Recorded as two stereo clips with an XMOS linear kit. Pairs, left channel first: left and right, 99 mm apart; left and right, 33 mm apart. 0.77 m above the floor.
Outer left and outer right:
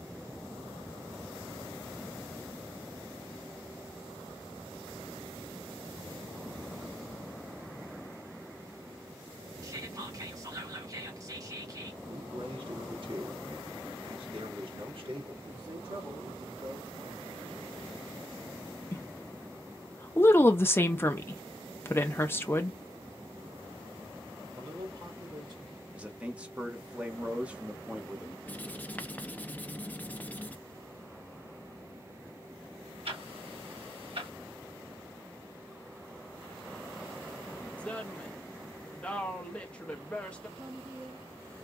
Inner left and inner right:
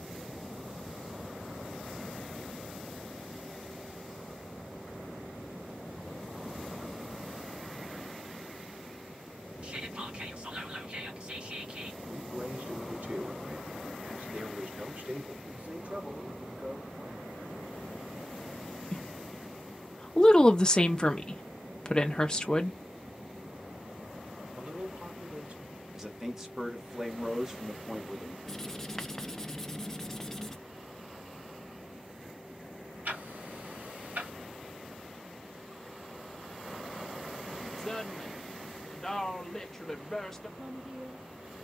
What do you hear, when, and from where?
9.6 s whispering: 35° right (ahead or behind), 1.2 m
12.1 s a man speaking: 60° right (ahead or behind), 1.7 m
15.4 s a man speaking: 60° right (ahead or behind), 1.9 m
18.9 s a woman speaking: 25° left (ahead or behind), 0.5 m
24.6 s a man speaking: 50° right (ahead or behind), 1.8 m
25.9 s a man speaking: 15° right (ahead or behind), 1.0 m
28.5 s writing: 15° left (ahead or behind), 0.5 m
33.0 s ticking: 75° right (ahead or behind), 1.9 m
37.8 s a woman speaking: 10° left (ahead or behind), 0.8 m
40.6 s a woman speaking: 20° right (ahead or behind), 0.5 m